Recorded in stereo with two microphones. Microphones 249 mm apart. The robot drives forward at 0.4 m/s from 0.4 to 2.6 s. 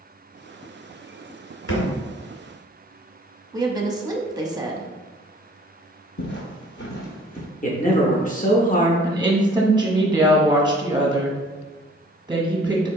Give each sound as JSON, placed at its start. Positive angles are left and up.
{"t": 1.7, "sound": "a thud", "side_deg": 80, "distance_m": 1.7}
{"t": 3.5, "sound": "a woman speaking", "side_deg": -15, "distance_m": 0.7}
{"t": 6.2, "sound": "footsteps", "side_deg": 50, "distance_m": 1.0}
{"t": 7.6, "sound": "a man speaking", "side_deg": 35, "distance_m": 0.7}
{"t": 9.0, "sound": "a woman speaking", "side_deg": -15, "distance_m": 0.7}